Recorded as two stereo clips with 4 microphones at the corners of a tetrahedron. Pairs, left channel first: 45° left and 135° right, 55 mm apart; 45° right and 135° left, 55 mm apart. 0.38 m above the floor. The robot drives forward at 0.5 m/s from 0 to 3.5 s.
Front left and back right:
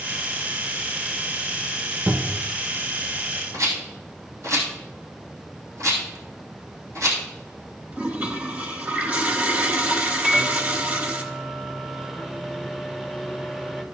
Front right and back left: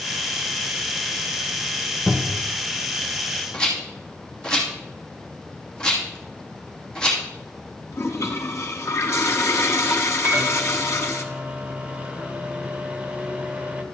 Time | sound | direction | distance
2.1 | a cupboard door | 115° right | 0.8 m
3.5 | a rattle | 120° right | 3 m
7.9 | a toilet flushing | 75° right | 1.2 m
10.2 | a microwave | 145° left | 0.9 m